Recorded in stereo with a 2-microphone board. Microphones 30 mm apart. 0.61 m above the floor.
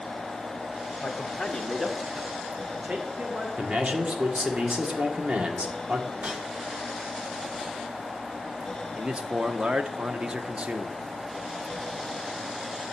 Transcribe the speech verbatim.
The measures which Synesis recommends are... In this form, large quantities are consumed.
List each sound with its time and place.
1.0 s a man speaking: 30° left (ahead or behind), 1.9 m; by 3.5 s 65° right (ahead or behind), 2.5 m
3.6 s a man speaking: 50° right (ahead or behind), 1.6 m
6.1 s a whoosh: 45° right (ahead or behind), 4.5 m
9.0 s a man speaking: 40° right (ahead or behind), 0.7 m